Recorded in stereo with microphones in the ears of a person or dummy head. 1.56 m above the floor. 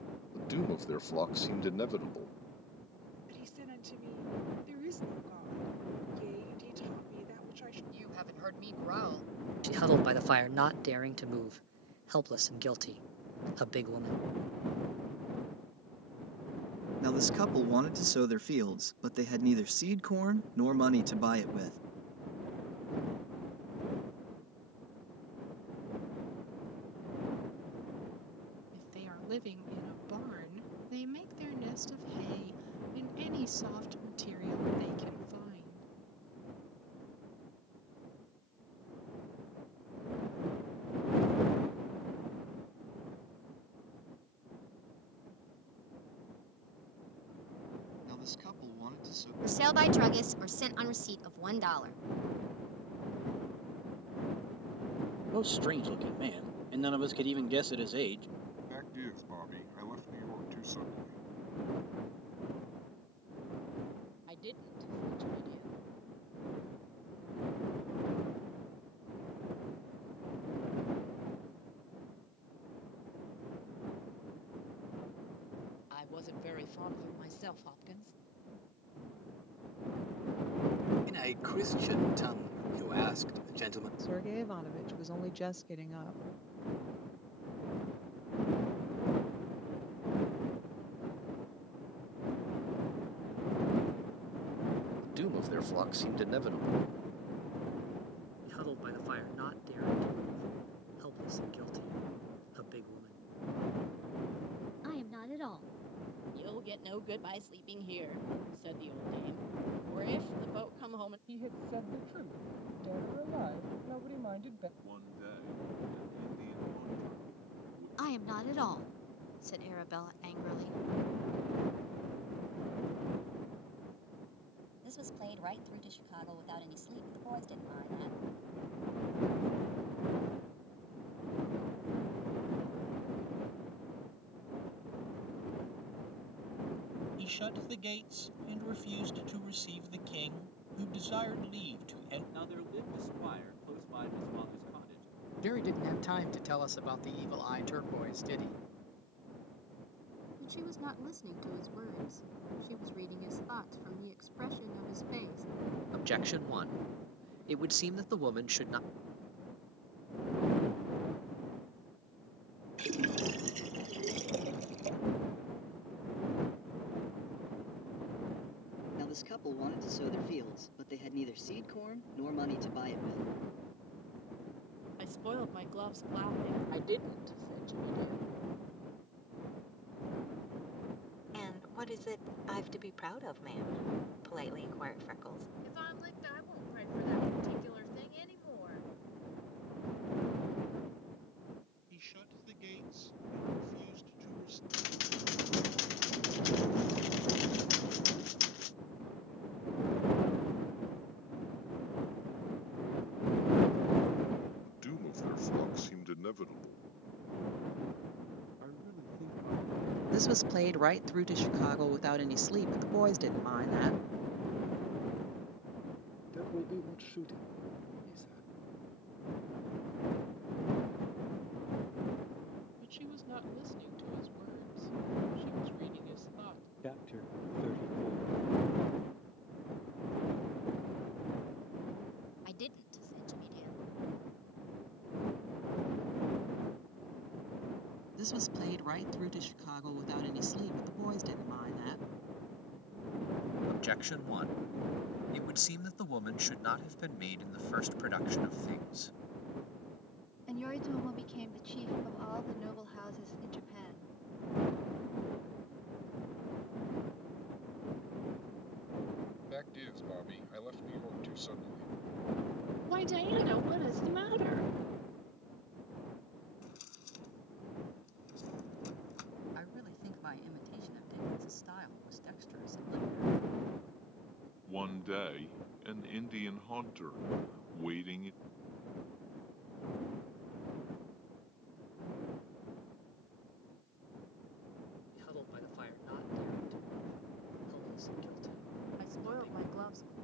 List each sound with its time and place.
0.3 s a man speaking: 20° left (ahead or behind)
3.3 s a woman speaking: 50° right (ahead or behind)
7.9 s a woman speaking: 75° right (ahead or behind)
9.6 s a man speaking: 75° right (ahead or behind)
17.0 s a man speaking: 70° right (ahead or behind)
28.7 s a woman speaking: 85° right
48.0 s a man speaking: 55° right (ahead or behind)
49.4 s a woman speaking: 65° right (ahead or behind)
55.3 s a man speaking: 25° right (ahead or behind)
58.7 s a man speaking: 10° right (ahead or behind)
64.3 s a woman speaking: 25° right (ahead or behind)
75.9 s a woman speaking: 50° left (ahead or behind)
81.1 s a man speaking: 15° right (ahead or behind)
84.0 s a woman speaking: centre (ahead or behind)
95.0 s a man speaking: 65° right (ahead or behind)
98.5 s a man speaking: 70° right (ahead or behind)
104.8 s a woman speaking: centre (ahead or behind)
106.3 s a man speaking: 25° right (ahead or behind)
111.3 s a woman speaking: 30° right (ahead or behind)
114.8 s a man speaking: 70° right (ahead or behind)
118.0 s a woman speaking: 85° left
124.8 s a woman speaking: 25° right (ahead or behind)
137.2 s a man speaking: 30° right (ahead or behind)
142.3 s a man speaking: 65° right (ahead or behind)
145.4 s a man speaking: 60° left (ahead or behind)
150.4 s a woman speaking: 15° right (ahead or behind)
155.9 s a man speaking: 75° right (ahead or behind)
162.8 s a splash: 40° right (ahead or behind)
169.0 s a man speaking: 45° left (ahead or behind)
175.0 s a woman speaking: 40° right (ahead or behind)
176.7 s a woman speaking: 25° right (ahead or behind)
181.3 s a woman speaking: centre (ahead or behind)
185.6 s a woman speaking: 70° left (ahead or behind)
191.9 s a man speaking: 60° right (ahead or behind)
194.7 s typing on a keyboard: 70° left (ahead or behind)
204.7 s a man speaking: 60° left (ahead or behind)
208.6 s a man speaking: 60° right (ahead or behind)
210.1 s a woman speaking: 65° right (ahead or behind)
216.3 s a man speaking: 10° left (ahead or behind)
222.8 s a woman speaking: 45° right (ahead or behind)
226.8 s a man speaking: 5° left (ahead or behind)
232.4 s a woman speaking: 80° left
238.2 s a woman speaking: 75° right (ahead or behind)
243.7 s a man speaking: 75° left (ahead or behind)
250.5 s a woman speaking: 5° left (ahead or behind)
259.5 s a man speaking: centre (ahead or behind)
262.9 s a woman speaking: 60° right (ahead or behind)
266.6 s a drawer: 85° left
269.6 s a man speaking: 85° right
274.7 s a man speaking: 5° right (ahead or behind)
285.1 s a man speaking: 75° left (ahead or behind)
289.0 s a woman speaking: 85° right